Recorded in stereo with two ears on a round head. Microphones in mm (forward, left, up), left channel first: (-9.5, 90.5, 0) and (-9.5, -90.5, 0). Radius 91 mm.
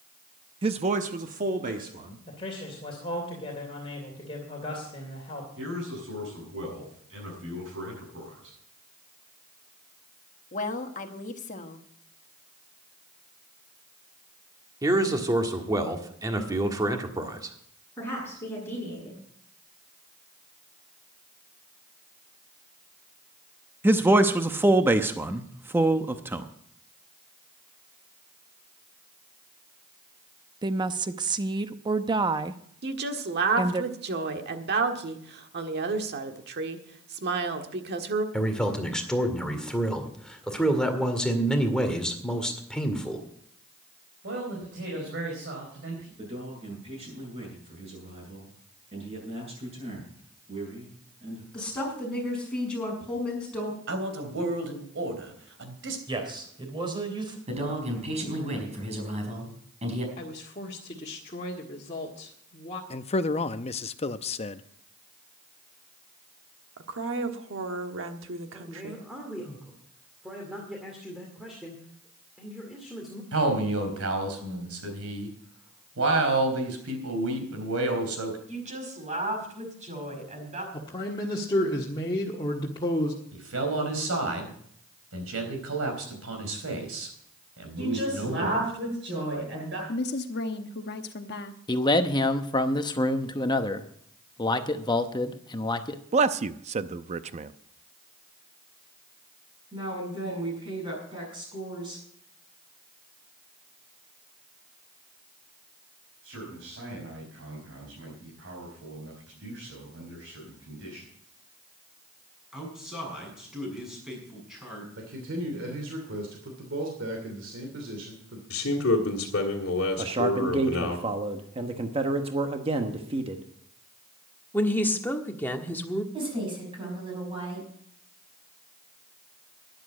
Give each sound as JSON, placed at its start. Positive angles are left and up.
{"t": 0.6, "sound": "a man speaking", "side_deg": -25, "distance_m": 0.6}
{"t": 2.3, "sound": "a man speaking", "side_deg": 25, "distance_m": 3.0}
{"t": 5.6, "sound": "a man speaking", "side_deg": -65, "distance_m": 7.5}
{"t": 10.5, "sound": "a woman speaking", "side_deg": 40, "distance_m": 1.3}
{"t": 14.8, "sound": "a man speaking", "side_deg": -20, "distance_m": 1.8}
{"t": 18.0, "sound": "a woman speaking", "side_deg": 10, "distance_m": 7.0}
{"t": 23.8, "sound": "a man speaking", "side_deg": -10, "distance_m": 0.7}
{"t": 30.6, "sound": "a woman speaking", "side_deg": -20, "distance_m": 0.7}
{"t": 32.8, "sound": "a woman speaking", "side_deg": -55, "distance_m": 1.5}
{"t": 38.3, "sound": "a man speaking", "side_deg": 5, "distance_m": 2.0}
{"t": 44.2, "sound": "a man speaking", "side_deg": -60, "distance_m": 4.5}
{"t": 46.2, "sound": "a man speaking", "side_deg": -30, "distance_m": 9.0}
{"t": 51.5, "sound": "a woman speaking", "side_deg": 5, "distance_m": 6.0}
{"t": 53.9, "sound": "a man speaking", "side_deg": -65, "distance_m": 3.5}
{"t": 56.1, "sound": "a man speaking", "side_deg": -25, "distance_m": 3.5}
{"t": 57.5, "sound": "a man speaking", "side_deg": -35, "distance_m": 4.5}
{"t": 60.2, "sound": "a woman speaking", "side_deg": 35, "distance_m": 1.7}
{"t": 62.9, "sound": "a man speaking", "side_deg": 30, "distance_m": 0.6}
{"t": 66.8, "sound": "a woman speaking", "side_deg": -65, "distance_m": 1.3}
{"t": 68.5, "sound": "a man speaking", "side_deg": 0, "distance_m": 2.5}
{"t": 73.3, "sound": "a man speaking", "side_deg": -85, "distance_m": 3.5}
{"t": 78.5, "sound": "a woman speaking", "side_deg": -35, "distance_m": 5.0}
{"t": 80.7, "sound": "a man speaking", "side_deg": 25, "distance_m": 1.5}
{"t": 83.3, "sound": "a man speaking", "side_deg": -75, "distance_m": 5.0}
{"t": 87.8, "sound": "a woman speaking", "side_deg": -55, "distance_m": 9.0}
{"t": 89.9, "sound": "a woman speaking", "side_deg": 55, "distance_m": 0.9}
{"t": 91.7, "sound": "a man speaking", "side_deg": 20, "distance_m": 0.8}
{"t": 96.1, "sound": "a man speaking", "side_deg": -35, "distance_m": 0.6}
{"t": 99.7, "sound": "a woman speaking", "side_deg": -25, "distance_m": 8.0}
{"t": 106.2, "sound": "a man speaking", "side_deg": -60, "distance_m": 5.5}
{"t": 112.5, "sound": "a man speaking", "side_deg": -5, "distance_m": 7.0}
{"t": 115.0, "sound": "a man speaking", "side_deg": -65, "distance_m": 3.0}
{"t": 118.5, "sound": "a man speaking", "side_deg": 65, "distance_m": 1.9}
{"t": 120.0, "sound": "a man speaking", "side_deg": -30, "distance_m": 1.1}
{"t": 124.5, "sound": "a woman speaking", "side_deg": 10, "distance_m": 1.2}
{"t": 126.1, "sound": "a woman speaking", "side_deg": -25, "distance_m": 5.5}